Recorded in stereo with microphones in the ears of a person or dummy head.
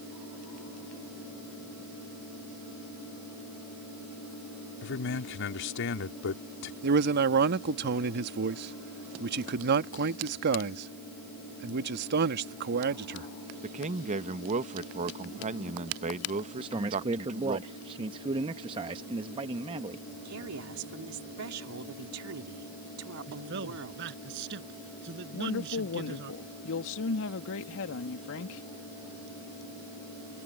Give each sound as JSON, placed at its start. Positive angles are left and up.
{"t": 4.8, "sound": "a man speaking", "side_deg": 65}
{"t": 6.8, "sound": "a man speaking", "side_deg": -50}
{"t": 13.6, "sound": "a man speaking", "side_deg": -35}
{"t": 16.6, "sound": "a man speaking", "side_deg": -25}
{"t": 20.2, "sound": "a woman speaking", "side_deg": -75}
{"t": 23.3, "sound": "a man speaking", "side_deg": -65}
{"t": 25.3, "sound": "a woman speaking", "side_deg": 75}